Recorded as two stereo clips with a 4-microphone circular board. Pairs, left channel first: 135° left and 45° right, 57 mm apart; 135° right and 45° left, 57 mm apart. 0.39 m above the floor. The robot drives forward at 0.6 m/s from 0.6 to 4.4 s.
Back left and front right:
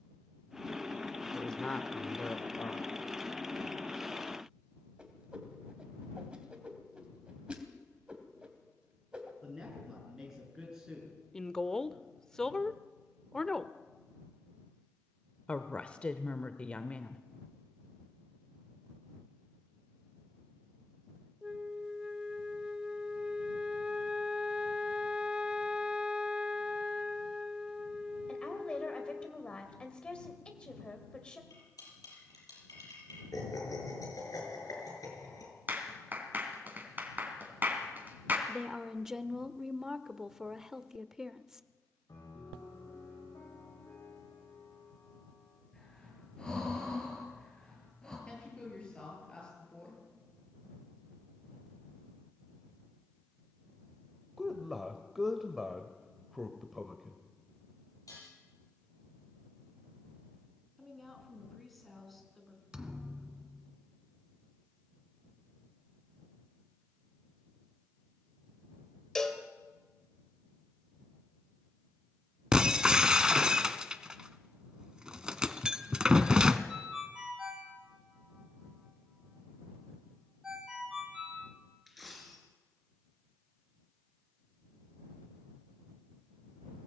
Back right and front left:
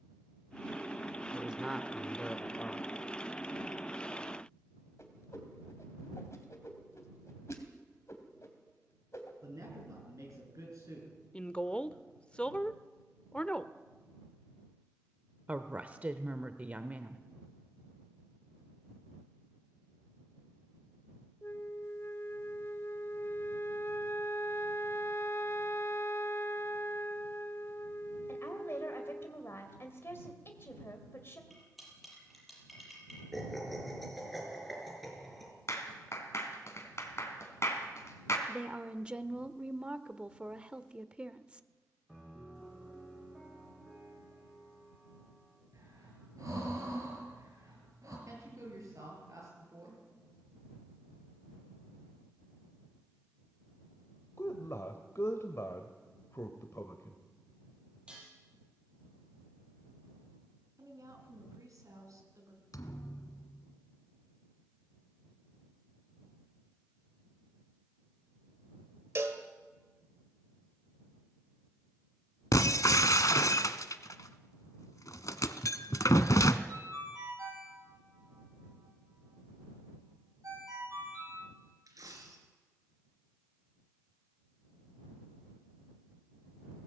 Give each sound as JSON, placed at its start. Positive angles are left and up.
{"t": 1.3, "sound": "a man speaking", "azimuth_deg": 60, "distance_m": 0.8}
{"t": 5.0, "sound": "a whoosh", "azimuth_deg": -115, "distance_m": 3.0}
{"t": 9.4, "sound": "a man speaking", "azimuth_deg": 35, "distance_m": 6.5}
{"t": 11.3, "sound": "a woman speaking", "azimuth_deg": -160, "distance_m": 0.8}
{"t": 15.5, "sound": "a woman speaking", "azimuth_deg": 80, "distance_m": 0.9}
{"t": 21.4, "sound": "a flute", "azimuth_deg": -115, "distance_m": 0.6}
{"t": 28.3, "sound": "a woman speaking", "azimuth_deg": -155, "distance_m": 2.0}
{"t": 31.5, "sound": "cutlery clinking", "azimuth_deg": 135, "distance_m": 7.5}
{"t": 33.3, "sound": "laughter", "azimuth_deg": 135, "distance_m": 6.5}
{"t": 35.7, "sound": "a clap", "azimuth_deg": -100, "distance_m": 3.0}
{"t": 38.5, "sound": "a woman speaking", "azimuth_deg": 20, "distance_m": 0.8}
{"t": 42.1, "sound": "a piano", "azimuth_deg": 130, "distance_m": 8.0}
{"t": 45.7, "sound": "breathing", "azimuth_deg": 60, "distance_m": 6.0}
{"t": 48.3, "sound": "a woman speaking", "azimuth_deg": 60, "distance_m": 9.5}
{"t": 54.4, "sound": "a man speaking", "azimuth_deg": -130, "distance_m": 1.2}
{"t": 58.1, "sound": "dishes clattering", "azimuth_deg": 120, "distance_m": 8.0}
{"t": 60.8, "sound": "a woman speaking", "azimuth_deg": 45, "distance_m": 4.5}
{"t": 62.7, "sound": "a thud", "azimuth_deg": -120, "distance_m": 1.8}
{"t": 69.2, "sound": "a cowbell", "azimuth_deg": 60, "distance_m": 1.9}
{"t": 72.5, "sound": "breaking glass", "azimuth_deg": -120, "distance_m": 0.9}
{"t": 76.7, "sound": "a ringtone", "azimuth_deg": 35, "distance_m": 6.5}
{"t": 81.9, "sound": "a dropped coin", "azimuth_deg": 45, "distance_m": 3.5}